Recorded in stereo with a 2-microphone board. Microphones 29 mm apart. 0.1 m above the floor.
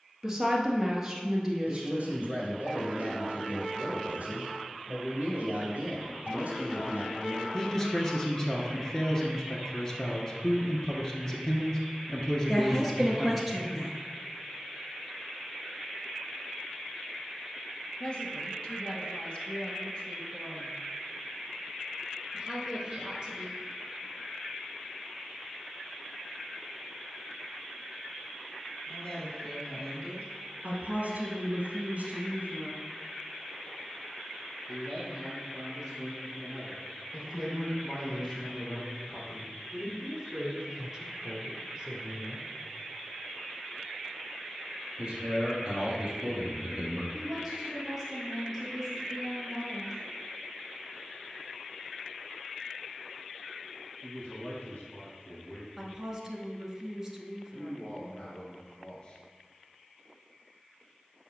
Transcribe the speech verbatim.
beside the mast Medea This stood. loosened rather better than that of the Greek royal places, but we really are again mostly looking at He relocation. disgraces himself and fails in respect for his fellows, who, in publishing his opinions, employs There has evasion been and a question punishment. here. Presently, two butterflies grew on your tree, glowing. How good he ought to be. How that affair had ended? I positively refuse to leave her. He led Hermia around this room with a knife. A flagrant violation of erotic property. Would he be afraid of catching cold? Said Medea. His hair and all his clothing had been burnt. He went to the Western Wing to visit the Iron Island. He was elected spot for waiting. I positively refuse to leave You her. all have a cross.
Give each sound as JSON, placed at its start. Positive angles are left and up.
{"t": 0.2, "sound": "a woman speaking", "side_deg": -10, "distance_m": 1.5}
{"t": 1.7, "sound": "a man speaking", "side_deg": -50, "distance_m": 2.5}
{"t": 7.5, "sound": "a man speaking", "side_deg": 25, "distance_m": 1.2}
{"t": 12.5, "sound": "a woman speaking", "side_deg": 5, "distance_m": 1.3}
{"t": 18.0, "sound": "a woman speaking", "side_deg": 40, "distance_m": 1.4}
{"t": 22.3, "sound": "a woman speaking", "side_deg": -30, "distance_m": 1.2}
{"t": 28.9, "sound": "a woman speaking", "side_deg": 50, "distance_m": 2.0}
{"t": 30.6, "sound": "a woman speaking", "side_deg": -55, "distance_m": 1.9}
{"t": 34.7, "sound": "a man speaking", "side_deg": 25, "distance_m": 2.5}
{"t": 37.1, "sound": "a man speaking", "side_deg": 5, "distance_m": 3.0}
{"t": 39.7, "sound": "a man speaking", "side_deg": -20, "distance_m": 1.5}
{"t": 45.0, "sound": "a man speaking", "side_deg": -25, "distance_m": 2.5}
{"t": 47.1, "sound": "a woman speaking", "side_deg": 5, "distance_m": 2.0}
{"t": 54.0, "sound": "a man speaking", "side_deg": 55, "distance_m": 3.0}
{"t": 55.8, "sound": "a woman speaking", "side_deg": -10, "distance_m": 1.1}
{"t": 57.5, "sound": "a man speaking", "side_deg": 30, "distance_m": 1.3}